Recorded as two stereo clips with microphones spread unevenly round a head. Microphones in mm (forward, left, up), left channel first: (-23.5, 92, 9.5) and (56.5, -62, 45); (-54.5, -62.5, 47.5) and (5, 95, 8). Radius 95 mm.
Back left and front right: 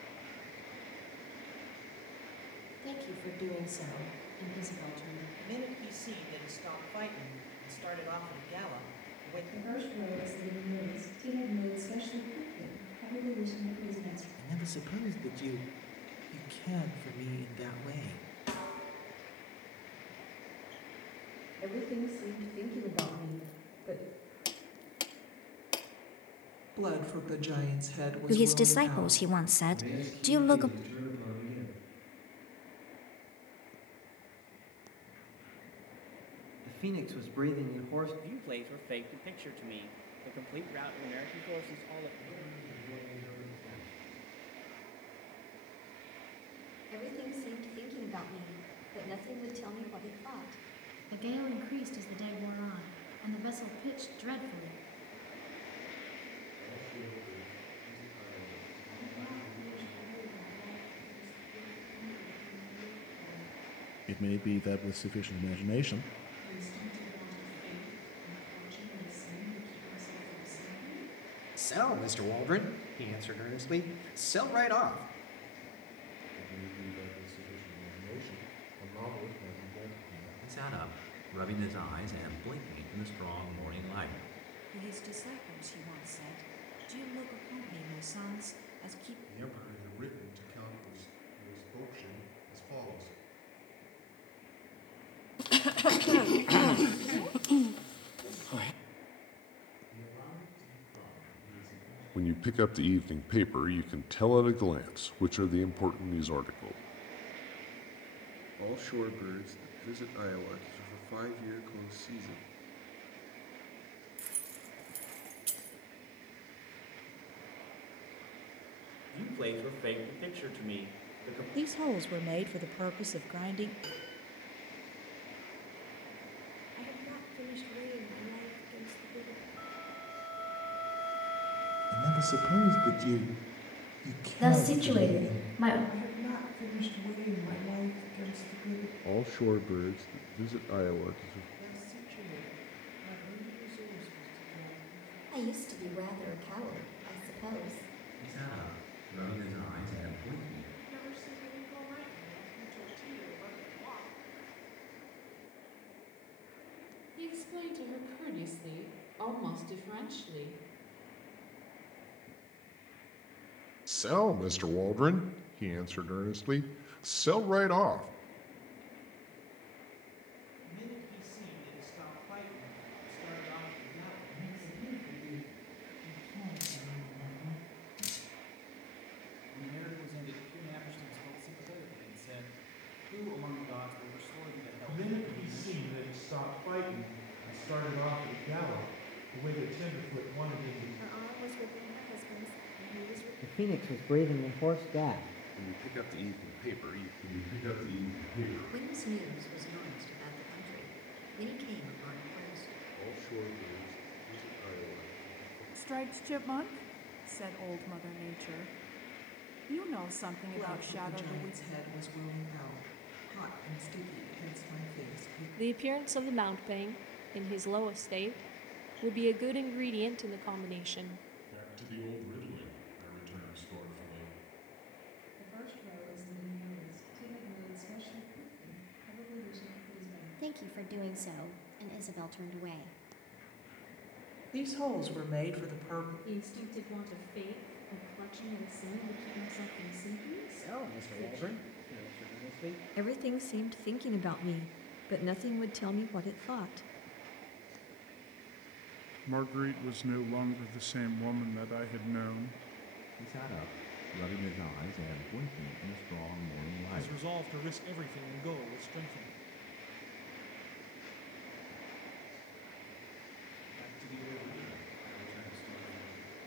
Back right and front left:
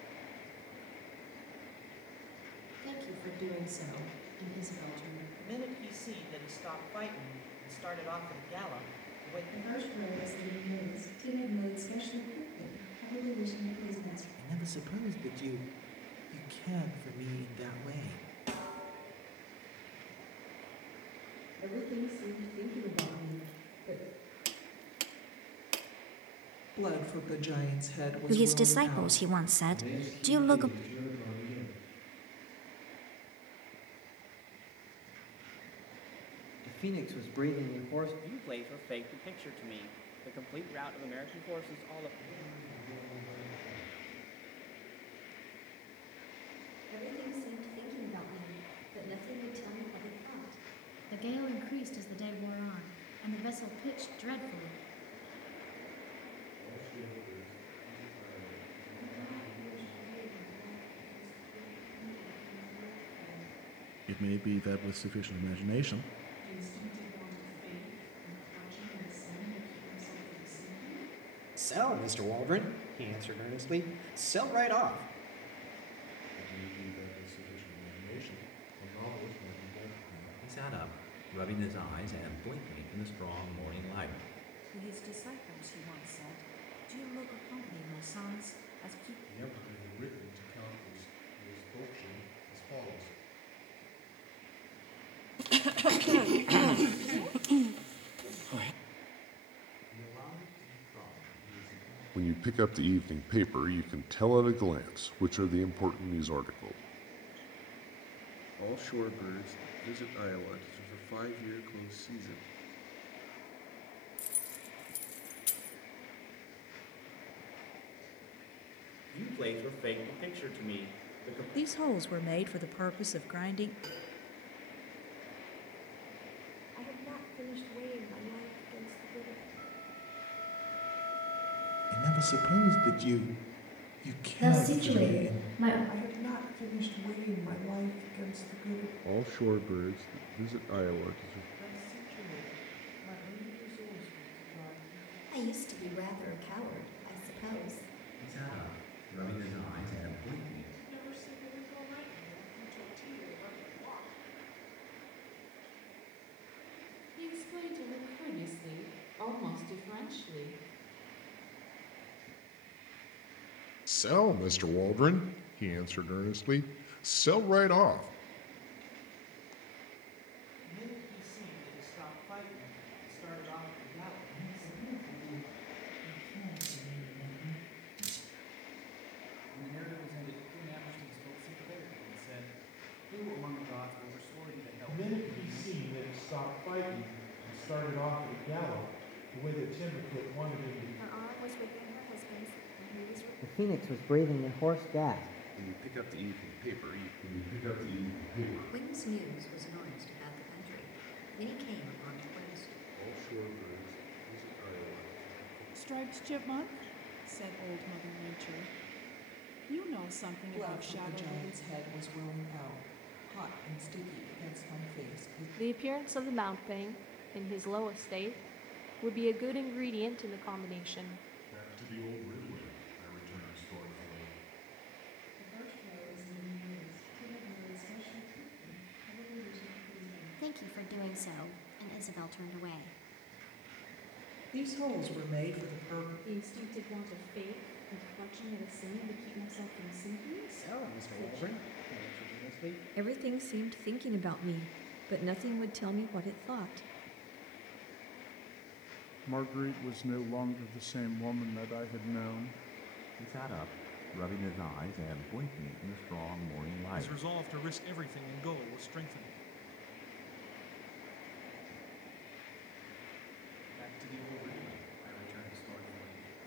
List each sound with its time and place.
2.8 s a woman speaking: 55° left, 3 m; by 5.3 s 90° left, 4 m
5.4 s a man speaking: 20° right, 2.5 m
9.5 s a woman speaking: 115° right, 8.5 m
14.4 s a man speaking: 90° left, 1.5 m
18.5 s a snare drum: 120° left, 3 m
21.6 s a woman speaking: 30° left, 3.5 m
23.0 s chopping: 45° left, 0.6 m
26.8 s a woman speaking: 80° right, 2 m
28.3 s a woman speaking: 80° left, 0.5 m
29.7 s a man speaking: 50° right, 9.5 m
36.6 s a man speaking: 70° right, 1.6 m
38.2 s a man speaking: 20° right, 0.9 m
42.2 s a man speaking: 20° left, 7.5 m
46.9 s a woman speaking: 25° left, 5 m
51.1 s a woman speaking: 85° right, 1.6 m
56.6 s a man speaking: 5° left, 8 m
58.9 s a woman speaking: 20° left, 8.5 m
64.1 s a man speaking: 70° left, 0.5 m
66.4 s a woman speaking: 10° right, 9 m
71.6 s a man speaking: 110° left, 1.5 m
76.4 s a man speaking: 130° right, 3.5 m
80.4 s a man speaking: 65° right, 1.8 m
84.7 s a woman speaking: 10° right, 1.7 m
89.3 s a man speaking: 65° right, 3.5 m
95.4 s throat clearing: 85° left, 0.6 m
99.9 s a man speaking: 160° left, 5 m
102.2 s a man speaking: 95° left, 0.6 m
108.6 s a man speaking: 85° right, 1.0 m
114.2 s keys jangling: 120° right, 0.9 m
119.1 s a man speaking: 80° right, 2.0 m
121.5 s a woman speaking: 125° right, 0.5 m
123.8 s a piano: 5° right, 4 m
126.8 s a woman speaking: 25° right, 2.5 m
129.6 s a flute: 20° left, 3.5 m
131.9 s a man speaking: 135° right, 1.4 m
134.4 s a woman speaking: 25° left, 6 m
135.9 s a woman speaking: 175° right, 5.5 m
139.1 s a man speaking: 85° left, 0.5 m
141.6 s a woman speaking: 25° right, 4.5 m
145.3 s a woman speaking: 130° right, 3 m
148.2 s a man speaking: 80° right, 10 m
150.8 s a woman speaking: 155° right, 7.5 m
157.2 s a woman speaking: straight ahead, 3.5 m
163.9 s a man speaking: 150° right, 0.6 m
170.7 s a man speaking: 155° left, 6 m
174.3 s a man speaking: 135° right, 5.5 m
176.6 s dripping: 85° left, 1.9 m
179.5 s a man speaking: 5° right, 3.5 m
184.9 s a man speaking: 45° right, 3 m
191.0 s a woman speaking: 100° right, 1.9 m
193.4 s a man speaking: 175° left, 0.7 m
195.6 s a man speaking: 90° left, 1.5 m
197.2 s a man speaking: 175° right, 6.5 m
198.7 s a woman speaking: 90° right, 2.5 m
202.9 s a man speaking: 85° left, 3.5 m
205.8 s a woman speaking: 20° left, 0.9 m
210.5 s a woman speaking: 130° left, 4 m
215.6 s a woman speaking: 10° right, 0.5 m
221.5 s a man speaking: 15° right, 5.5 m
225.4 s a woman speaking: straight ahead, 7.5 m
230.4 s a woman speaking: 115° right, 1.1 m
234.5 s a woman speaking: 25° left, 3.5 m
236.2 s a woman speaking: 115° left, 1.8 m
240.5 s a man speaking: 150° right, 1.0 m
243.0 s a woman speaking: 95° left, 0.8 m
249.3 s a man speaking: 40° right, 0.5 m
253.2 s a man speaking: 170° left, 0.7 m
256.9 s a man speaking: 115° right, 0.8 m
263.8 s a man speaking: 170° left, 6.5 m